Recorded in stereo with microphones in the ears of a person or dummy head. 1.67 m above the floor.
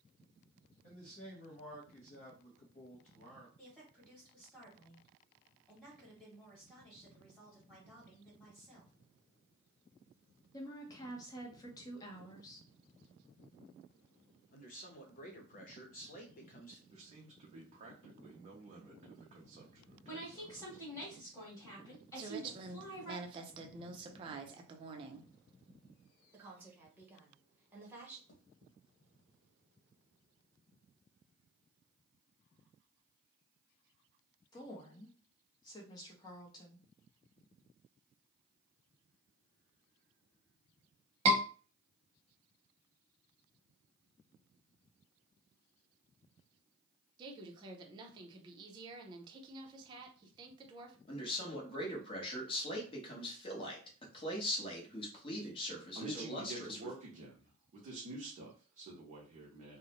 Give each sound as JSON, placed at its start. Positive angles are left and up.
{"t": 0.8, "sound": "a man speaking", "side_deg": 40, "distance_m": 0.8}
{"t": 3.6, "sound": "a woman speaking", "side_deg": 5, "distance_m": 1.3}
{"t": 10.5, "sound": "a woman speaking", "side_deg": 20, "distance_m": 0.6}
{"t": 14.5, "sound": "a man speaking", "side_deg": 45, "distance_m": 0.6}
{"t": 16.9, "sound": "a man speaking", "side_deg": -40, "distance_m": 0.6}
{"t": 20.1, "sound": "a woman speaking", "side_deg": 20, "distance_m": 1.3}
{"t": 22.1, "sound": "a woman speaking", "side_deg": -30, "distance_m": 0.5}
{"t": 26.3, "sound": "a woman speaking", "side_deg": -10, "distance_m": 0.9}
{"t": 28.3, "sound": "tapping", "side_deg": 55, "distance_m": 1.3}
{"t": 34.5, "sound": "a woman speaking", "side_deg": 25, "distance_m": 0.7}
{"t": 41.2, "sound": "a scream", "side_deg": -30, "distance_m": 0.9}
{"t": 47.2, "sound": "a woman speaking", "side_deg": -25, "distance_m": 0.6}
{"t": 51.1, "sound": "a man speaking", "side_deg": 30, "distance_m": 0.9}
{"t": 56.0, "sound": "a man speaking", "side_deg": -45, "distance_m": 0.7}